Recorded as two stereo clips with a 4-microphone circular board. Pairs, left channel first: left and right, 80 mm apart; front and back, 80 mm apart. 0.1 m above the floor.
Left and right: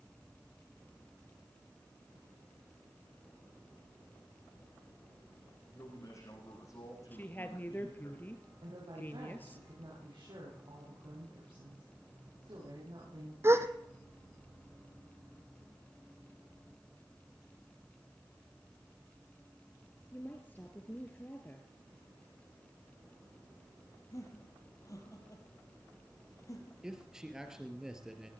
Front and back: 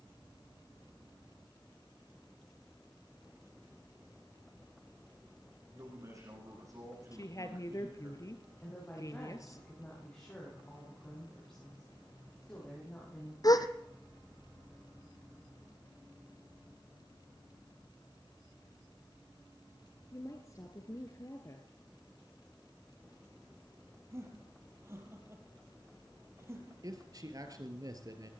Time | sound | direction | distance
5.7 | a man speaking | 135° left | 7.5 m
7.1 | a woman speaking | 30° left | 2 m
8.6 | a woman speaking | 70° right | 7 m
13.4 | a gasp | 35° right | 1.1 m
20.1 | a woman speaking | 30° left | 1.7 m
24.1 | laughter | 130° left | 3 m
26.8 | a man speaking | 170° right | 2.5 m